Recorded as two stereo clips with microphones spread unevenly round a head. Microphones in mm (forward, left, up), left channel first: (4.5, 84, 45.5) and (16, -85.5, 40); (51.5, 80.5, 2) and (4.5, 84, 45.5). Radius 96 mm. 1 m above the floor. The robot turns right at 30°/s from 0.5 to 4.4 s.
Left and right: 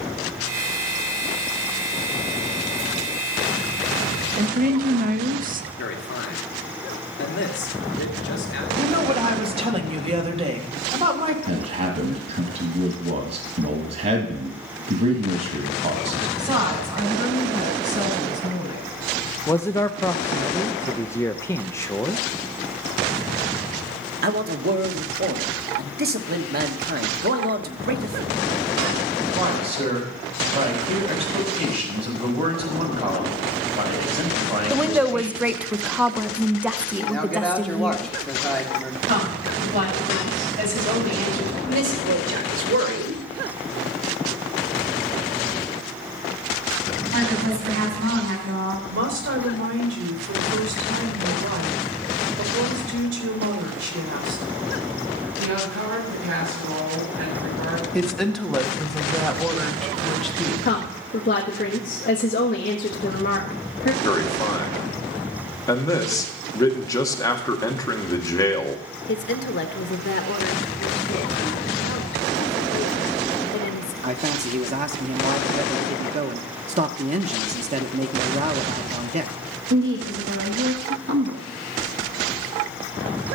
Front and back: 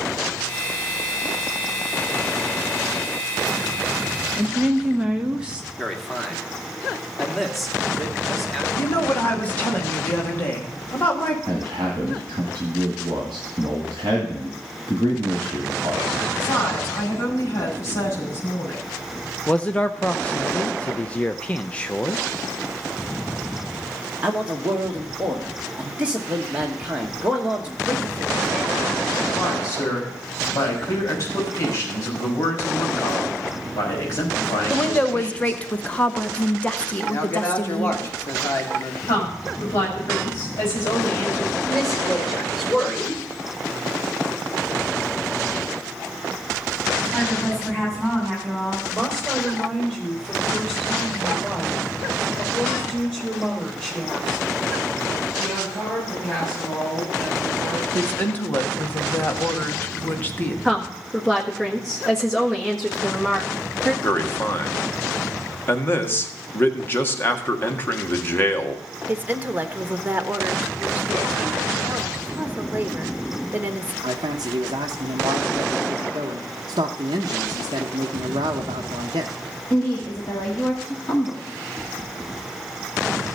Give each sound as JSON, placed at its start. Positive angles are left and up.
{"t": 4.4, "sound": "a woman speaking", "azimuth_deg": -75, "distance_m": 0.9}
{"t": 5.8, "sound": "a man speaking", "azimuth_deg": 75, "distance_m": 2.0}
{"t": 8.8, "sound": "a woman speaking", "azimuth_deg": -30, "distance_m": 2.0}
{"t": 11.5, "sound": "a man speaking", "azimuth_deg": -120, "distance_m": 1.7}
{"t": 16.4, "sound": "a woman speaking", "azimuth_deg": -20, "distance_m": 5.5}
{"t": 19.5, "sound": "a man speaking", "azimuth_deg": 20, "distance_m": 0.5}
{"t": 24.2, "sound": "a man speaking", "azimuth_deg": -85, "distance_m": 1.3}
{"t": 29.3, "sound": "a man speaking", "azimuth_deg": -30, "distance_m": 5.0}
{"t": 34.7, "sound": "a woman speaking", "azimuth_deg": -5, "distance_m": 0.9}
{"t": 37.1, "sound": "a man speaking", "azimuth_deg": 5, "distance_m": 2.5}
{"t": 39.1, "sound": "a woman speaking", "azimuth_deg": -40, "distance_m": 5.0}
{"t": 41.7, "sound": "a woman speaking", "azimuth_deg": -85, "distance_m": 4.5}
{"t": 47.1, "sound": "a woman speaking", "azimuth_deg": -95, "distance_m": 7.0}
{"t": 48.9, "sound": "a woman speaking", "azimuth_deg": -90, "distance_m": 4.0}
{"t": 55.4, "sound": "a woman speaking", "azimuth_deg": -80, "distance_m": 7.0}
{"t": 57.9, "sound": "a woman speaking", "azimuth_deg": 5, "distance_m": 1.7}
{"t": 60.6, "sound": "a woman speaking", "azimuth_deg": 60, "distance_m": 1.6}
{"t": 64.0, "sound": "a man speaking", "azimuth_deg": 25, "distance_m": 1.7}
{"t": 69.1, "sound": "a woman speaking", "azimuth_deg": 95, "distance_m": 1.4}
{"t": 74.0, "sound": "a man speaking", "azimuth_deg": -130, "distance_m": 0.6}
{"t": 79.7, "sound": "a woman speaking", "azimuth_deg": -75, "distance_m": 1.5}